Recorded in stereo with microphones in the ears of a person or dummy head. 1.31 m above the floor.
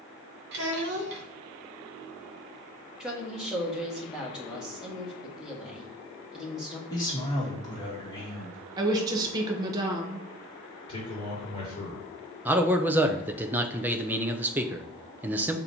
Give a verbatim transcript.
Shrugging his shoulders, he bowed to us and moved quickly away, letting us know. He smiled and put out her hand. I wish to speak of Madame. Take a walk on my fur. Not a word was uttered that did not convey the meaning of the speaker. In the simple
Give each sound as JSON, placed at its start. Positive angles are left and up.
{"t": 0.5, "sound": "a child speaking", "side_deg": -60, "distance_m": 1.8}
{"t": 3.0, "sound": "a woman speaking", "side_deg": -5, "distance_m": 1.7}
{"t": 6.9, "sound": "a man speaking", "side_deg": 20, "distance_m": 2.5}
{"t": 8.8, "sound": "a woman speaking", "side_deg": -20, "distance_m": 0.9}
{"t": 10.9, "sound": "a man speaking", "side_deg": 30, "distance_m": 4.0}
{"t": 12.4, "sound": "a man speaking", "side_deg": -10, "distance_m": 0.6}